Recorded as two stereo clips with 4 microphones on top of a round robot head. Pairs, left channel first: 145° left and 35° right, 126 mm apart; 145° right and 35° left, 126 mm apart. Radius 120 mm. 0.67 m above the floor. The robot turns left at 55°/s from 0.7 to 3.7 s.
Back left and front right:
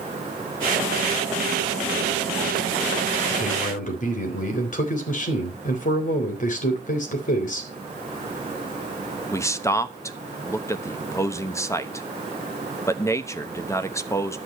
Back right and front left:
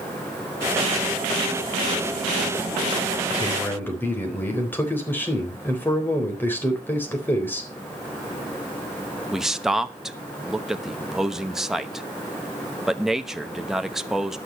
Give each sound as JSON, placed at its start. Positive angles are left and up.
{"t": 3.3, "sound": "a man speaking", "azimuth_deg": 160, "distance_m": 4.0}
{"t": 9.3, "sound": "a man speaking", "azimuth_deg": 120, "distance_m": 1.2}